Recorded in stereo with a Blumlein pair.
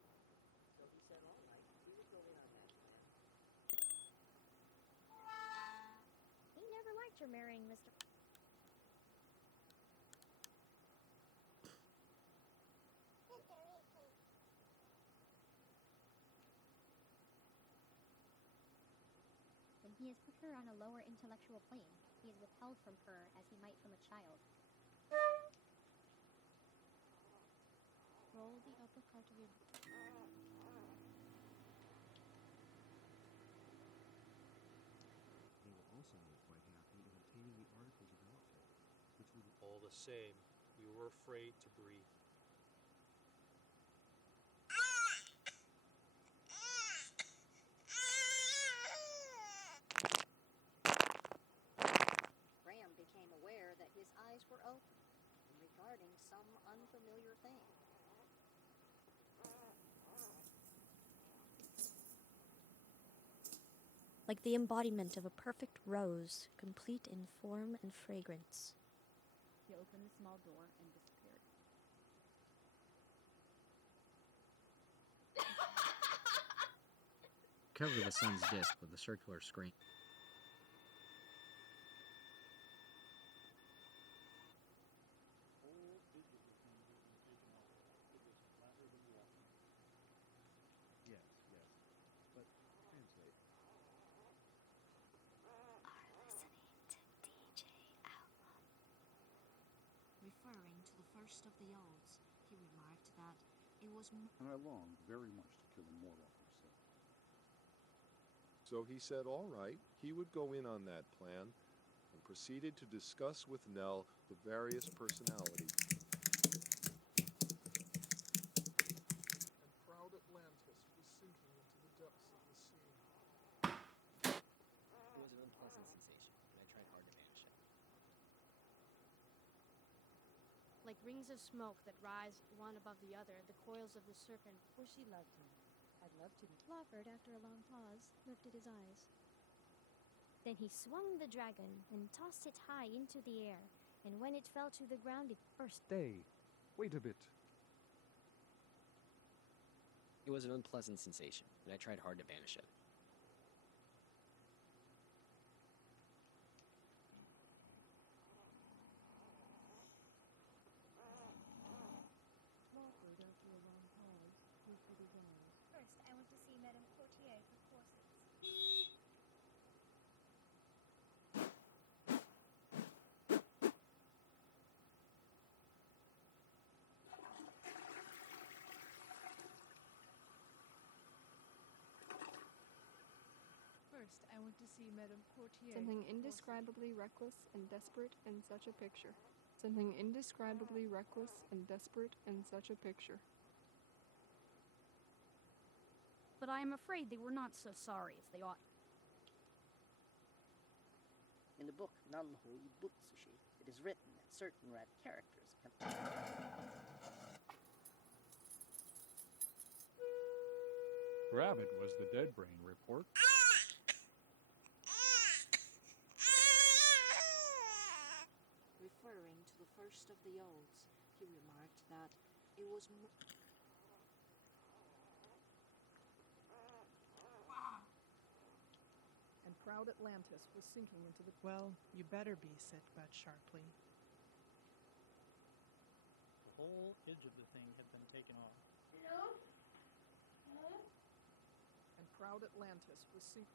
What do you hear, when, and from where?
0.7 s a man speaking: 70° left
3.7 s a bicycle bell: 50° left
5.1 s a squeak: 40° left
6.6 s a woman speaking: 45° left
8.0 s a crack: 10° left
11.6 s a gunshot: 30° right
13.3 s a child speaking: 20° right
19.8 s a woman speaking: 5° left
25.1 s a flute: 35° right
28.3 s a woman speaking: 20° right
29.7 s a microwave: 35° right
35.6 s a man speaking: 20° left
39.6 s a man speaking: 10° right
44.7 s a baby crying: 10° left
49.9 s a crack: 15° right
52.6 s a woman speaking: 35° left
59.4 s keys jangling: 60° right
64.3 s a woman speaking: 10° left
69.7 s a woman speaking: 35° right
75.3 s laughter: 55° left
77.8 s a man speaking: 5° right
79.8 s a violin: 40° left
85.5 s a man speaking: 55° right
91.0 s a man speaking: 50° left
95.8 s whispering: 35° left
100.2 s a woman speaking: 10° right
104.4 s a man speaking: 25° left
108.7 s a man speaking: 5° right
114.7 s typing on a keyboard: 15° left
119.6 s a woman speaking: 15° left
123.6 s a door slam: 15° right
125.1 s a man speaking: 65° right
130.8 s a woman speaking: 15° right
134.8 s a woman speaking: 45° right
136.7 s a woman speaking: straight ahead
140.4 s a woman speaking: 50° left
145.9 s a man speaking: 35° left
150.3 s a man speaking: 45° left
157.1 s snoring: 70° left
162.7 s a woman speaking: 65° right
165.7 s a woman speaking: 50° right
168.4 s a car horn: 65° left
171.3 s a whoosh: 60° left
177.0 s a toilet flushing: 60° left
183.9 s a woman speaking: 35° left
185.7 s a woman speaking: 50° right
189.6 s a woman speaking: 50° right
196.4 s a woman speaking: 5° right
201.6 s a man speaking: 5° left
205.8 s a sliding door: 10° left
207.5 s a zipper: 20° right
210.0 s a flute: 40° left
211.3 s a man speaking: 55° right
213.2 s a baby crying: 65° right
218.8 s a woman speaking: 5° right
223.2 s chewing: 60° left
227.5 s a shout: 25° left
229.4 s a woman speaking: 65° right
231.4 s a woman speaking: 45° right
236.4 s a man speaking: 70° left
238.9 s a child speaking: 65° left
242.0 s a woman speaking: 55° right